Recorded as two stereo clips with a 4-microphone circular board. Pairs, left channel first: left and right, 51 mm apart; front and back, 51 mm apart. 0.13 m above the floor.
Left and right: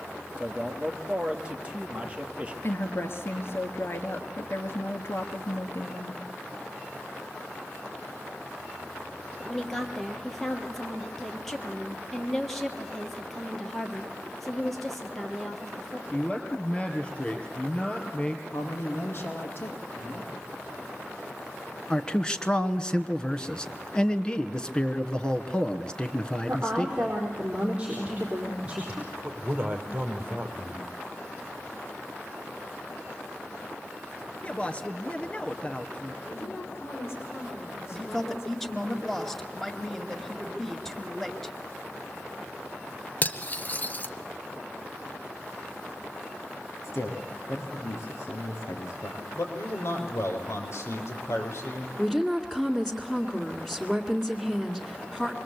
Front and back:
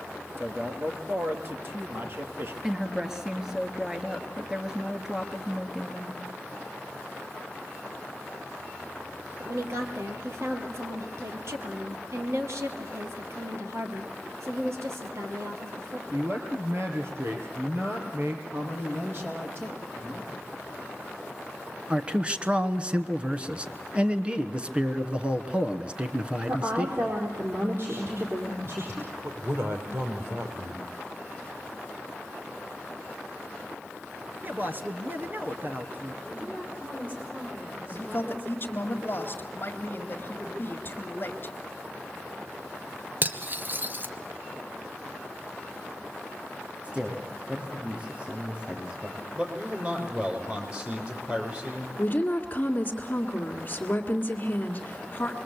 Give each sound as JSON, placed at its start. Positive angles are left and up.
{"t": 0.4, "sound": "a man speaking", "azimuth_deg": -150, "distance_m": 2.5}
{"t": 2.6, "sound": "a woman speaking", "azimuth_deg": 100, "distance_m": 1.8}
{"t": 9.4, "sound": "a woman speaking", "azimuth_deg": 180, "distance_m": 3.0}
{"t": 16.1, "sound": "a man speaking", "azimuth_deg": 155, "distance_m": 2.5}
{"t": 18.5, "sound": "a man speaking", "azimuth_deg": 135, "distance_m": 5.0}
{"t": 21.9, "sound": "a man speaking", "azimuth_deg": 145, "distance_m": 1.2}
{"t": 26.5, "sound": "a woman speaking", "azimuth_deg": -150, "distance_m": 4.5}
{"t": 29.2, "sound": "a man speaking", "azimuth_deg": -145, "distance_m": 4.0}
{"t": 34.4, "sound": "a woman speaking", "azimuth_deg": 150, "distance_m": 1.6}
{"t": 36.2, "sound": "a woman speaking", "azimuth_deg": 125, "distance_m": 6.5}
{"t": 37.9, "sound": "a woman speaking", "azimuth_deg": 10, "distance_m": 1.8}
{"t": 43.2, "sound": "cutlery clinking", "azimuth_deg": 140, "distance_m": 1.3}
{"t": 46.8, "sound": "a man speaking", "azimuth_deg": 115, "distance_m": 8.5}
{"t": 49.3, "sound": "a man speaking", "azimuth_deg": 120, "distance_m": 5.5}
{"t": 52.0, "sound": "a woman speaking", "azimuth_deg": 5, "distance_m": 1.9}